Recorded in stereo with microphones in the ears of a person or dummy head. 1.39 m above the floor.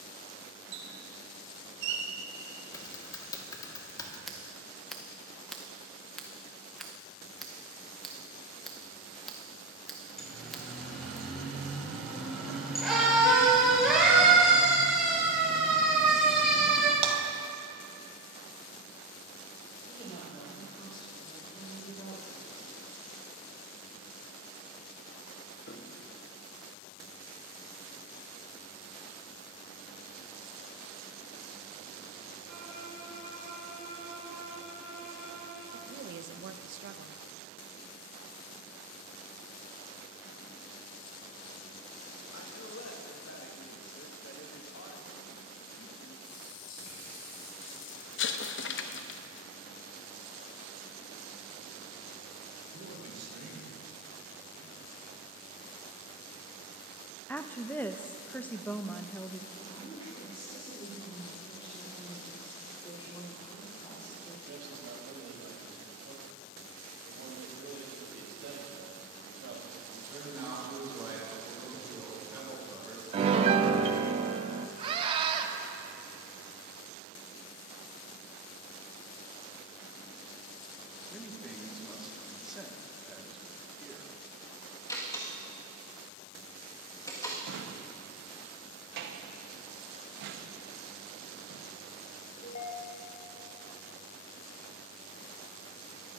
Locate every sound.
0.7 s a squeak: 80° right, 2.5 m
2.7 s typing on a keyboard: 20° left (ahead or behind), 1.6 m
4.3 s scissors: 5° left (ahead or behind), 0.8 m
10.2 s a siren: centre (ahead or behind), 4 m; by 16.9 s 5° right (ahead or behind), 9 m
17.0 s breaking glass: 40° right (ahead or behind), 1.8 m
19.9 s a woman speaking: 30° left (ahead or behind), 5.5 m
25.7 s a piano: 55° left (ahead or behind), 1.0 m
32.5 s a violin: 5° right (ahead or behind), 4.5 m
35.7 s a woman speaking: 75° right (ahead or behind), 0.9 m
42.3 s a man speaking: 90° left, 1.7 m
46.2 s a running tap: 80° left, 5.5 m
47.6 s an explosion: 60° left (ahead or behind), 0.7 m
52.7 s a man speaking: 70° right (ahead or behind), 4 m
57.3 s a woman speaking: 15° left (ahead or behind), 0.6 m
59.5 s a woman speaking: 35° left (ahead or behind), 3.5 m
64.5 s a man speaking: 75° right (ahead or behind), 4 m
69.9 s a man speaking: 20° right (ahead or behind), 5.5 m
73.1 s a piano: 40° right (ahead or behind), 0.7 m
74.8 s a scream: 35° right (ahead or behind), 1.8 m
81.1 s a man speaking: 5° right (ahead or behind), 1.6 m
84.9 s a door slam: 20° left (ahead or behind), 1.7 m
87.4 s a drawer: 60° right (ahead or behind), 1.1 m
92.4 s a ringtone: 45° left (ahead or behind), 1.9 m